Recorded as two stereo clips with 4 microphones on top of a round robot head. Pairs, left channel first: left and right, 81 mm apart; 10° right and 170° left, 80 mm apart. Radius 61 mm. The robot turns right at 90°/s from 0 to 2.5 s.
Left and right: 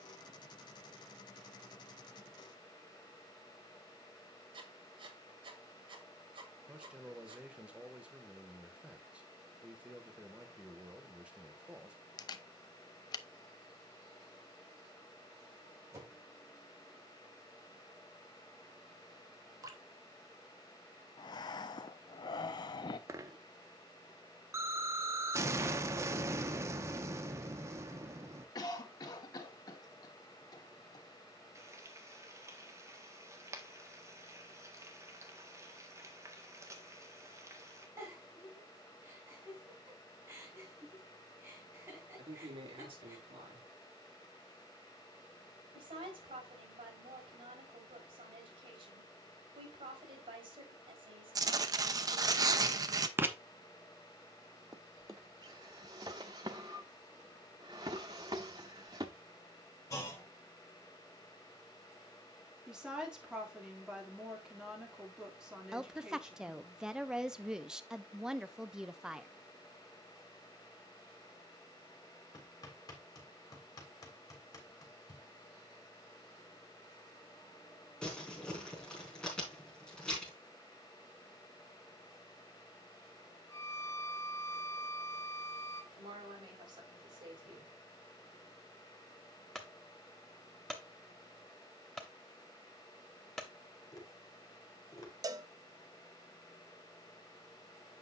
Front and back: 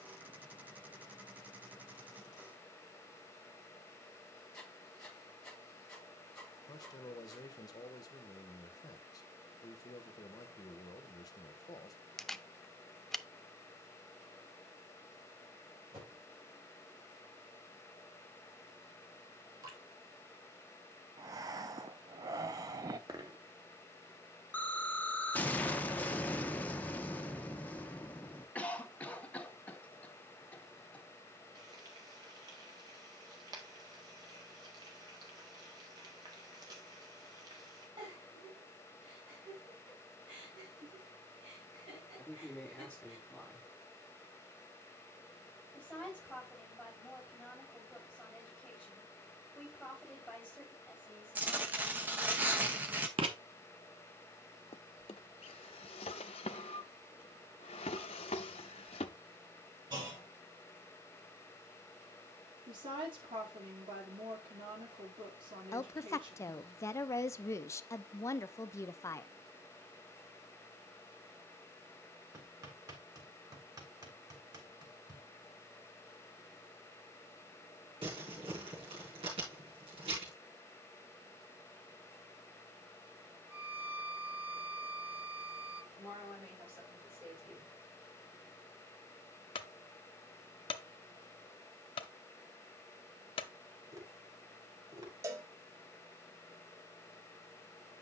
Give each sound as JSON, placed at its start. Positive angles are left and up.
{"t": 4.5, "sound": "writing", "azimuth_deg": -90, "distance_m": 1.8}
{"t": 6.7, "sound": "a man speaking", "azimuth_deg": -20, "distance_m": 0.9}
{"t": 12.2, "sound": "a camera shutter", "azimuth_deg": 75, "distance_m": 0.6}
{"t": 15.9, "sound": "a whoosh", "azimuth_deg": -145, "distance_m": 5.0}
{"t": 19.6, "sound": "dripping", "azimuth_deg": -135, "distance_m": 1.5}
{"t": 21.2, "sound": "breathing", "azimuth_deg": 125, "distance_m": 0.6}
{"t": 23.1, "sound": "a dropped coin", "azimuth_deg": -135, "distance_m": 0.7}
{"t": 24.5, "sound": "an explosion", "azimuth_deg": -65, "distance_m": 0.8}
{"t": 28.6, "sound": "a cough", "azimuth_deg": 55, "distance_m": 1.4}
{"t": 31.6, "sound": "frying", "azimuth_deg": -145, "distance_m": 1.6}
{"t": 38.0, "sound": "a giggle", "azimuth_deg": -150, "distance_m": 4.0}
{"t": 42.2, "sound": "a man speaking", "azimuth_deg": -90, "distance_m": 3.0}
{"t": 45.7, "sound": "a woman speaking", "azimuth_deg": -110, "distance_m": 4.0}
{"t": 51.4, "sound": "tearing paper", "azimuth_deg": -125, "distance_m": 0.8}
{"t": 53.2, "sound": "writing", "azimuth_deg": -155, "distance_m": 0.8}
{"t": 54.7, "sound": "a drawer", "azimuth_deg": -35, "distance_m": 0.6}
{"t": 59.9, "sound": "a clunk", "azimuth_deg": 140, "distance_m": 3.0}
{"t": 62.7, "sound": "a woman speaking", "azimuth_deg": -170, "distance_m": 2.5}
{"t": 65.7, "sound": "a woman speaking", "azimuth_deg": -15, "distance_m": 0.5}
{"t": 72.3, "sound": "hammering", "azimuth_deg": 135, "distance_m": 3.0}
{"t": 78.0, "sound": "crumpling", "azimuth_deg": 170, "distance_m": 4.0}
{"t": 83.5, "sound": "a violin", "azimuth_deg": 115, "distance_m": 1.0}
{"t": 85.9, "sound": "a woman speaking", "azimuth_deg": -125, "distance_m": 5.5}
{"t": 89.5, "sound": "a clunk", "azimuth_deg": 5, "distance_m": 0.8}
{"t": 93.9, "sound": "tapping", "azimuth_deg": 135, "distance_m": 4.0}
{"t": 95.2, "sound": "a cowbell", "azimuth_deg": -135, "distance_m": 0.7}